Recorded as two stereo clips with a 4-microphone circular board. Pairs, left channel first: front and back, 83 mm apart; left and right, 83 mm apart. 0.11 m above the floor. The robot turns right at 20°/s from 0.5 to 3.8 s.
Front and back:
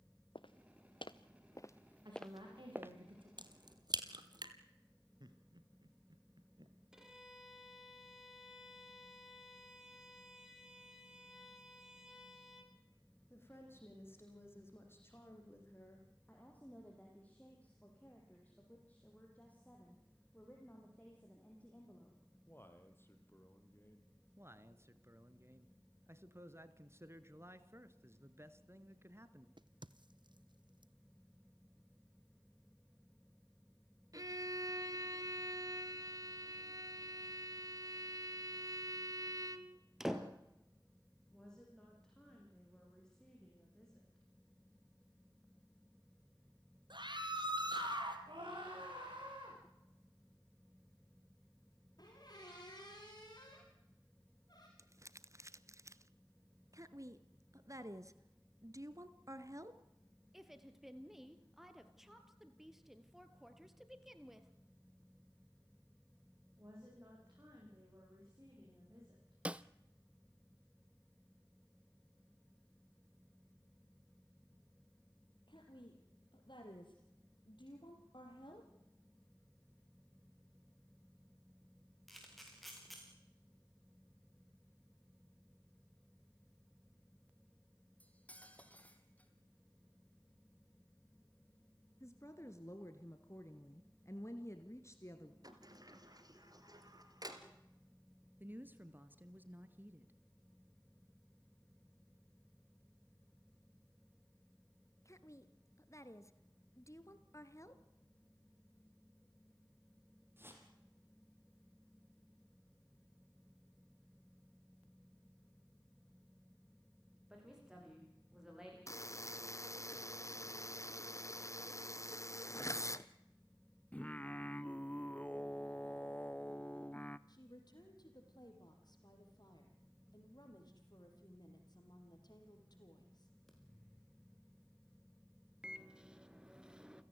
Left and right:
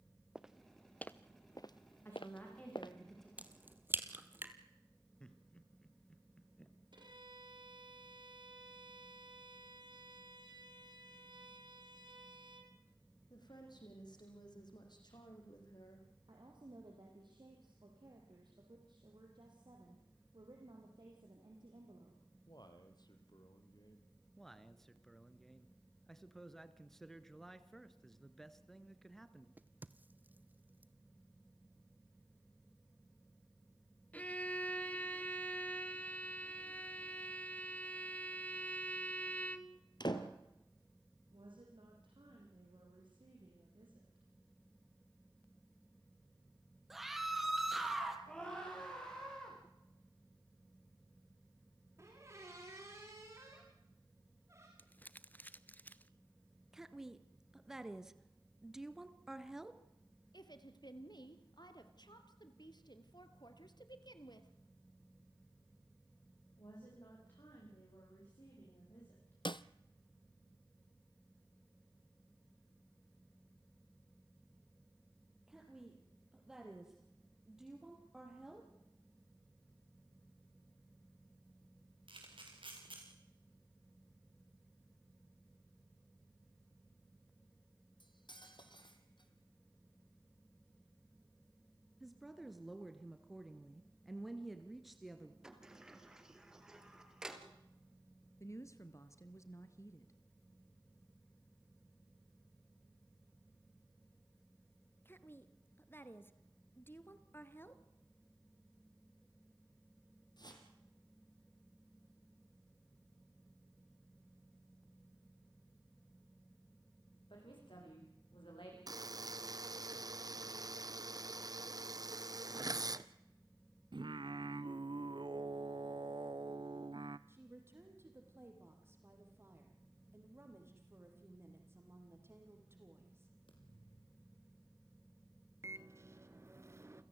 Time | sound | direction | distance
0.3 | footsteps | 10° right | 1.2 m
2.0 | a woman speaking | 155° left | 10 m
3.4 | a crack | 160° right | 1.5 m
5.2 | laughter | 170° left | 2.5 m
6.9 | a violin | 95° right | 4 m
13.3 | a woman speaking | 60° left | 6.5 m
16.3 | a woman speaking | 70° right | 4.5 m
22.5 | a man speaking | 60° left | 3.5 m
24.4 | a man speaking | 175° left | 1.4 m
29.6 | a crack | 160° right | 0.8 m
34.1 | a violin | 160° left | 1.1 m
40.0 | a door slam | 95° left | 2 m
41.3 | a woman speaking | 80° right | 6 m
46.9 | a scream | 175° right | 3.5 m
48.3 | a scream | 165° left | 8 m
52.0 | a squeak | 35° right | 7 m
54.8 | crumpling | 150° left | 0.6 m
56.7 | a woman speaking | 170° right | 1.5 m
60.3 | a woman speaking | 95° left | 2.5 m
66.6 | a woman speaking | 120° left | 8 m
69.5 | a snare drum | 105° left | 0.6 m
75.5 | a woman speaking | 10° right | 3.5 m
82.1 | a camera shutter | 90° right | 6 m
88.0 | cutlery clinking | 70° left | 2.5 m
92.0 | a woman speaking | 5° right | 1.5 m
95.4 | a sliding door | 170° right | 2.5 m
98.4 | a woman speaking | 125° left | 1.5 m
105.0 | a woman speaking | 35° left | 1.5 m
110.4 | a whoosh | 120° left | 3.5 m
117.3 | a woman speaking | 100° left | 10 m
118.9 | a buzzer | 50° right | 0.9 m
123.9 | singing | 70° right | 0.6 m
127.3 | a woman speaking | 30° right | 5 m
133.5 | a thud | 85° left | 6 m
135.6 | a microwave | 105° right | 1.1 m